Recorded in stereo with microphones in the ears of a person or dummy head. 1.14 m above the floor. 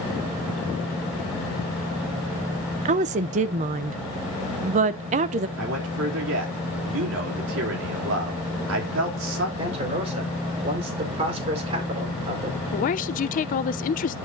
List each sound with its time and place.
2.9 s a woman speaking: 35° right (ahead or behind), 0.6 m
5.6 s a man speaking: 70° right (ahead or behind), 3 m
9.6 s a man speaking: 30° right (ahead or behind), 4.5 m
12.7 s a woman speaking: 40° left (ahead or behind), 0.6 m